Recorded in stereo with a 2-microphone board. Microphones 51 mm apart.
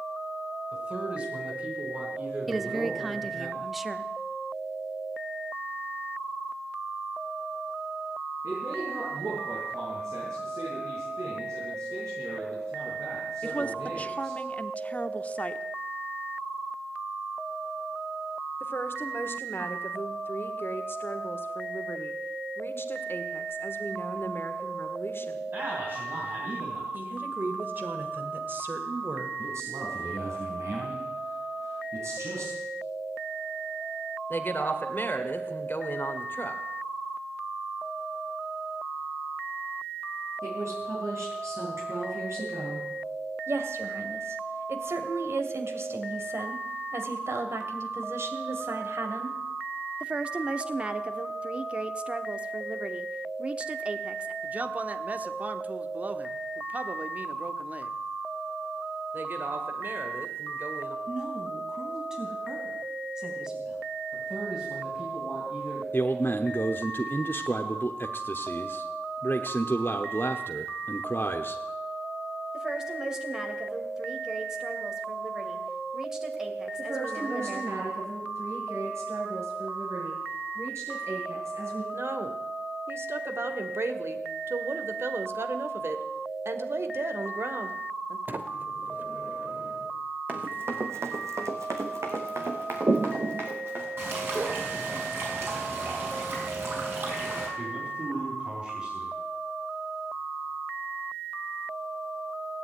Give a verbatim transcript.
The third is when the people want either the It is very kind of you, I'm sure. It may not look like common sense to say that these things have been stationary over the town of Bath It was a days. charming and terrible sight. The first and most dramatic of the three great struggles for liberty reached its apex, as we know, in the American Revolution. Now I shall not have even them. He had agreed with Jonathan that certain words... It's lovely of you, ma'am. It's just... They get off at Meredith and go in on the truck. It was published some twelve years ago. Yes, Your Highness. It certainly is interesting, he said, as he fell back into position beside Haddon. The first and most dramatic of the three great struggles for liberty reached its apex. To jump on that mess of farm tools below him would probably mean a broken leg. They get off at Meredith and go in on... No, cruel to her, said Isabel. The third is when the people want either... The old man goes into indescribable ecstasies, breaks into loud laughter, and cries. The first and most dramatic of the three great struggles for liberty reached its apex, the as first we know and most dramatic of the three great struggles for liberty reached its apex, as we know. He stuck about him bravely till one of the fellows got enough of it and lay dead on the ground. He left the room cautiously.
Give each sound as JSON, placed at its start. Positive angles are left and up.
{"t": 0.7, "sound": "a man speaking", "side_deg": -25, "distance_m": 4.0}
{"t": 2.5, "sound": "a woman speaking", "side_deg": -5, "distance_m": 0.8}
{"t": 8.4, "sound": "a man speaking", "side_deg": -85, "distance_m": 8.0}
{"t": 13.4, "sound": "a woman speaking", "side_deg": 25, "distance_m": 0.8}
{"t": 18.6, "sound": "a woman speaking", "side_deg": 50, "distance_m": 1.6}
{"t": 25.5, "sound": "a man speaking", "side_deg": -45, "distance_m": 3.5}
{"t": 26.9, "sound": "a woman speaking", "side_deg": -45, "distance_m": 1.6}
{"t": 29.4, "sound": "a man speaking", "side_deg": -75, "distance_m": 4.5}
{"t": 34.3, "sound": "a woman speaking", "side_deg": 45, "distance_m": 1.7}
{"t": 40.4, "sound": "a woman speaking", "side_deg": -80, "distance_m": 7.0}
{"t": 43.5, "sound": "a woman speaking", "side_deg": -65, "distance_m": 2.0}
{"t": 50.0, "sound": "a woman speaking", "side_deg": -25, "distance_m": 1.0}
{"t": 54.4, "sound": "a man speaking", "side_deg": -35, "distance_m": 1.0}
{"t": 59.1, "sound": "a woman speaking", "side_deg": -50, "distance_m": 1.7}
{"t": 61.1, "sound": "a woman speaking", "side_deg": -15, "distance_m": 3.5}
{"t": 64.1, "sound": "a man speaking", "side_deg": -15, "distance_m": 3.5}
{"t": 65.9, "sound": "a man speaking", "side_deg": 45, "distance_m": 0.9}
{"t": 72.5, "sound": "a woman speaking", "side_deg": -15, "distance_m": 2.5}
{"t": 76.8, "sound": "a woman speaking", "side_deg": -70, "distance_m": 7.5}
{"t": 81.9, "sound": "a woman speaking", "side_deg": -60, "distance_m": 1.5}
{"t": 88.3, "sound": "a sliding door", "side_deg": -45, "distance_m": 1.1}
{"t": 90.3, "sound": "running footsteps", "side_deg": -35, "distance_m": 2.0}
{"t": 94.0, "sound": "a bird", "side_deg": -55, "distance_m": 6.0}
{"t": 97.6, "sound": "a man speaking", "side_deg": -20, "distance_m": 5.0}